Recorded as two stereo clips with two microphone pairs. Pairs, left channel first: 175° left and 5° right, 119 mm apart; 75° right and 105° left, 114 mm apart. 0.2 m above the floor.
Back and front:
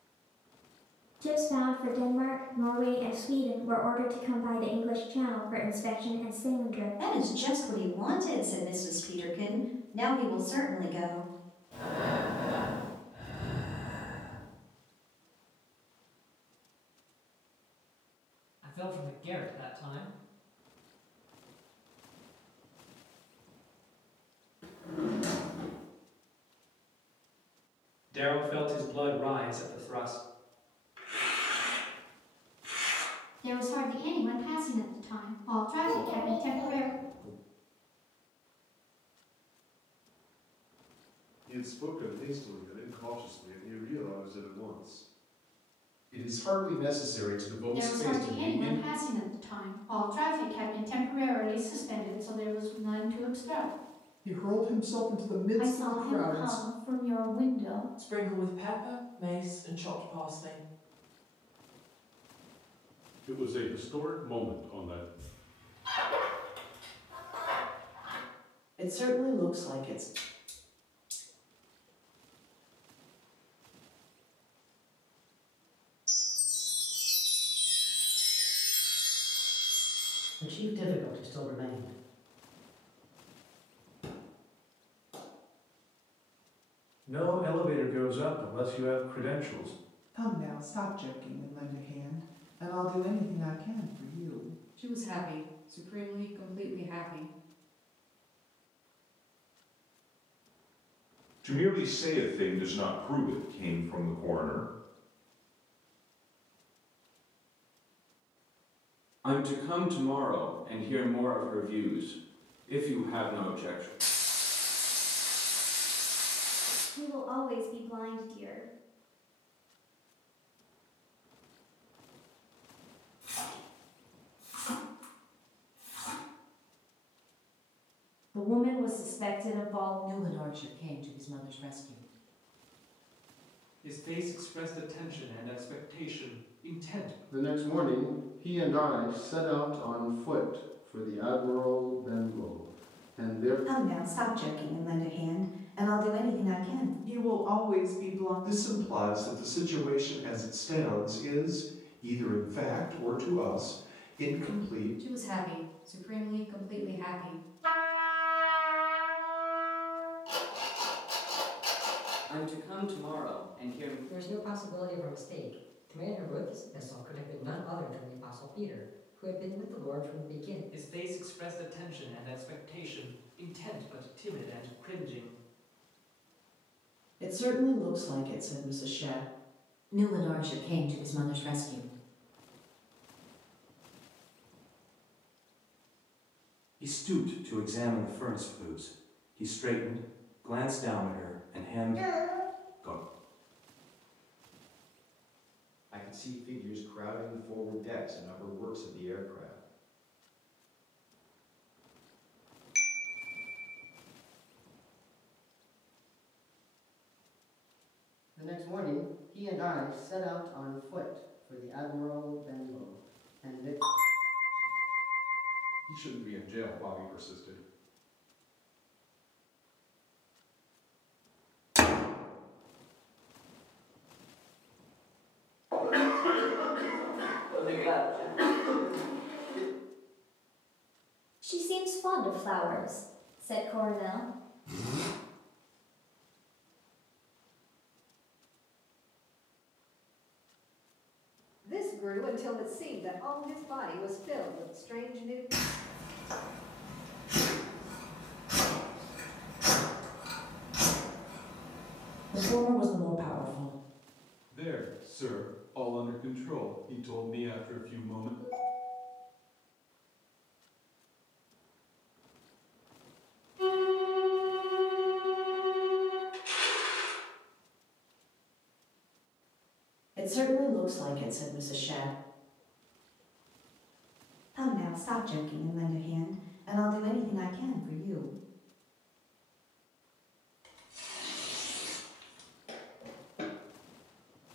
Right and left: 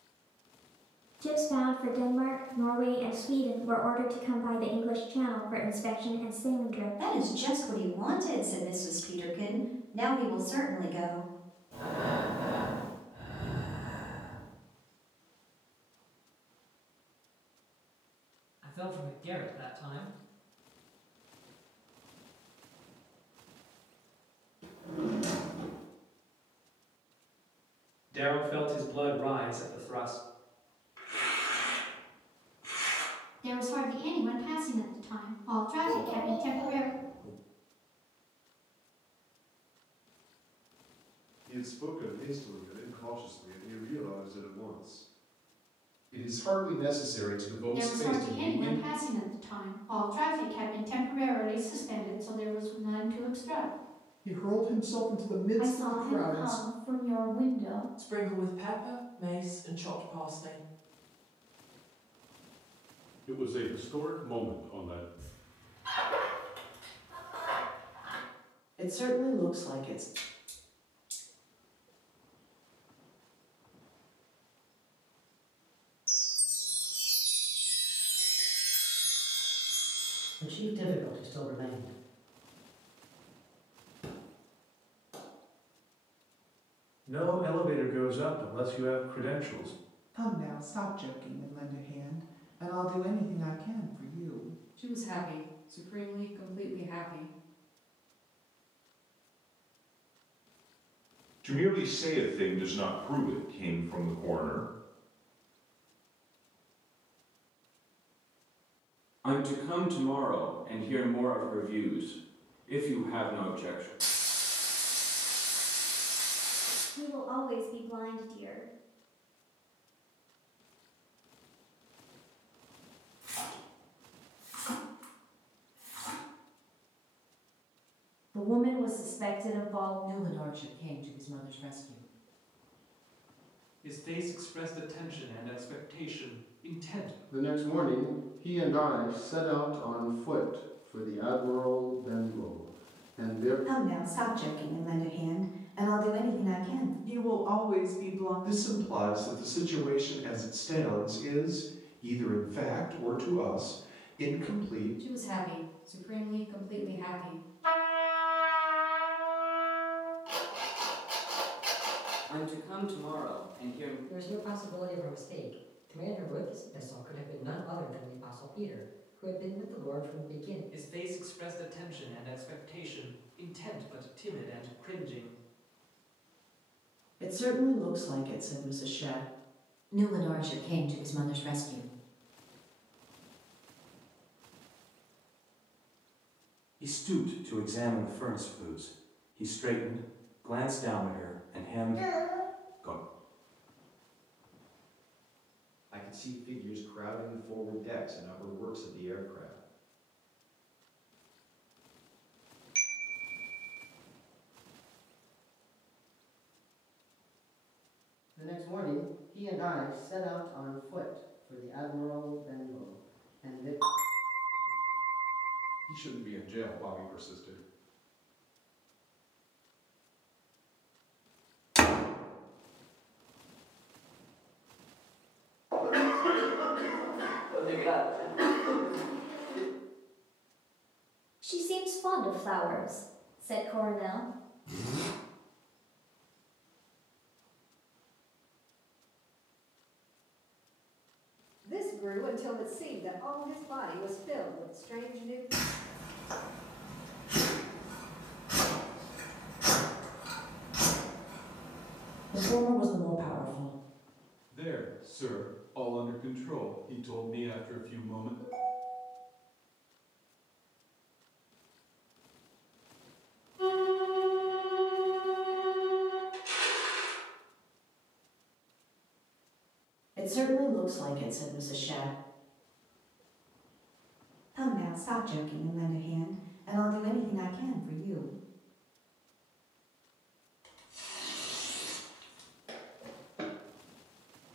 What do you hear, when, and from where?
1.2 s a woman speaking: 20° left, 1.5 m
7.0 s a woman speaking: 130° left, 1.0 m
11.7 s breathing: 90° left, 1.8 m
18.6 s a man speaking: 165° left, 1.6 m
24.6 s a drawer: 105° left, 0.6 m
28.1 s a man speaking: 110° left, 1.0 m
31.0 s tearing paper: 25° right, 0.9 m
33.4 s a woman speaking: 150° left, 1.9 m
35.8 s a child speaking: 160° left, 1.5 m
41.5 s a man speaking: 15° left, 1.4 m
46.1 s a man speaking: 105° left, 1.9 m
47.7 s a woman speaking: 130° left, 1.7 m
54.2 s a woman speaking: 55° right, 1.3 m
55.6 s a woman speaking: 105° left, 1.4 m
58.0 s a woman speaking: 60° left, 1.4 m
63.3 s a man speaking: 135° right, 1.1 m
65.2 s a squeak: 40° left, 0.8 m
68.8 s a woman speaking: 45° left, 1.3 m
70.1 s a splash: 130° left, 0.6 m
76.1 s a chime: 145° right, 0.5 m
80.4 s a man speaking: 90° left, 2.0 m
84.0 s an explosion: 155° left, 1.4 m
87.1 s a man speaking: 110° left, 1.6 m
90.1 s a woman speaking: 135° left, 1.8 m
94.8 s a woman speaking: 50° right, 1.0 m
101.4 s a man speaking: 175° left, 1.1 m
109.2 s a man speaking: 15° left, 1.4 m
114.0 s frying: 100° left, 1.2 m
117.0 s a woman speaking: 80° right, 1.1 m
123.2 s a splash: 160° left, 0.9 m
128.3 s a woman speaking: 155° left, 1.7 m
130.0 s a woman speaking: 90° right, 1.0 m
133.8 s a man speaking: 175° left, 1.5 m
137.3 s a man speaking: 120° right, 1.2 m
143.7 s a woman speaking: 50° left, 1.6 m
147.1 s a woman speaking: 80° left, 1.7 m
148.4 s a man speaking: 40° left, 1.3 m
155.0 s a woman speaking: 95° right, 1.1 m
157.6 s a trumpet: 85° left, 1.6 m
160.3 s an alarm clock: straight behind, 0.7 m
162.3 s a man speaking: 70° left, 1.0 m
164.1 s a man speaking: 130° left, 1.6 m
170.7 s a man speaking: 15° left, 1.8 m
177.2 s a woman speaking: 40° left, 1.8 m
179.9 s a woman speaking: 10° left, 1.2 m
186.8 s a man speaking: 130° left, 1.0 m
192.0 s a child speaking: 85° right, 0.8 m
195.9 s a man speaking: 65° left, 1.4 m
202.8 s a chime: 85° left, 0.5 m
208.4 s a man speaking: 100° right, 1.0 m
213.8 s a bell: 135° left, 1.6 m
215.9 s a man speaking: 10° left, 1.1 m
221.8 s a door slam: 10° left, 0.7 m
225.7 s a cough: 115° left, 1.3 m
231.4 s a woman speaking: 175° left, 1.0 m
234.7 s a zipper: 45° right, 0.8 m
241.6 s a woman speaking: 75° left, 1.7 m
245.5 s a whoosh: 15° right, 1.5 m
252.3 s a woman speaking: 100° right, 1.1 m
254.5 s a man speaking: 140° right, 1.0 m
258.4 s a ringtone: 20° left, 1.6 m
263.6 s a violin: 25° right, 0.6 m
266.3 s crushing: 115° left, 0.7 m
270.2 s a woman speaking: 35° right, 1.6 m
274.6 s a woman speaking: 65° left, 1.8 m
280.6 s tearing paper: 30° right, 0.6 m
282.7 s footsteps: 165° left, 0.8 m